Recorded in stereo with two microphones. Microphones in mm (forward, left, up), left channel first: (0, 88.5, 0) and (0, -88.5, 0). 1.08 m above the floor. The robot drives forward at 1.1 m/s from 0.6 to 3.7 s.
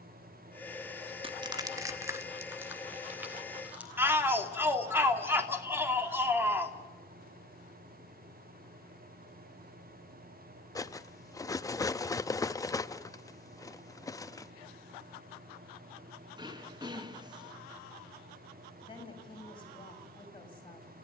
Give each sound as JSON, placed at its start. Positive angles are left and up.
{"t": 1.2, "sound": "crushing", "side_deg": -30, "distance_m": 1.1}
{"t": 4.0, "sound": "a shout", "side_deg": -15, "distance_m": 3.0}
{"t": 10.8, "sound": "cutlery clinking", "side_deg": 20, "distance_m": 0.6}
{"t": 16.4, "sound": "throat clearing", "side_deg": -25, "distance_m": 1.1}
{"t": 18.8, "sound": "a woman speaking", "side_deg": 25, "distance_m": 6.0}